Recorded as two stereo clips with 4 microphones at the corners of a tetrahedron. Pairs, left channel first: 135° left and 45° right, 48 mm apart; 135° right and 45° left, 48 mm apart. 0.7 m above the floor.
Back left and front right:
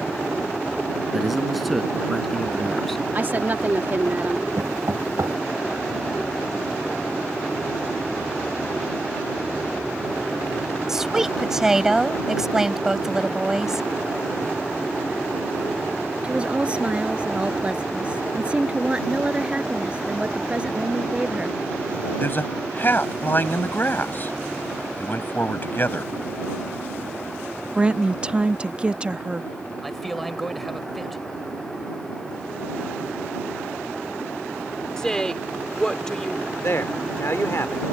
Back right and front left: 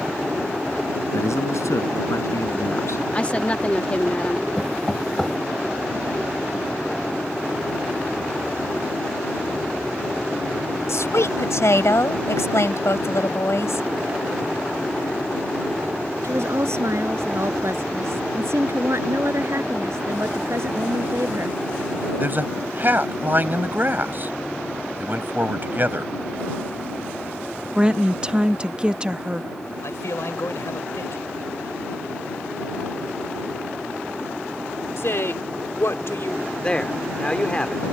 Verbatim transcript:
That is understood. Nothing of that. I said nothing of him, madam. Sweet potato, exclaimed both the little boys. She was all smiles and all pleasantness, and seemed to want no other happiness than what the present moment gave her. There's a hat lying in the grass. They went forward together. Grant me time to get to her. I feel I'm going to have a fit. Say, what do you... There, now you have it.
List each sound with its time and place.
1.1 s a man speaking: 130° right; by 3.0 s 140° right
3.1 s a woman speaking: 80° right
4.6 s knocking: 50° right
10.9 s a woman speaking: 125° right
16.2 s a woman speaking: 25° left
22.2 s a man speaking: 90° left
27.8 s a woman speaking: 5° right
29.8 s a man speaking: 140° right
35.0 s a woman speaking: 150° right
36.6 s a man speaking: 155° left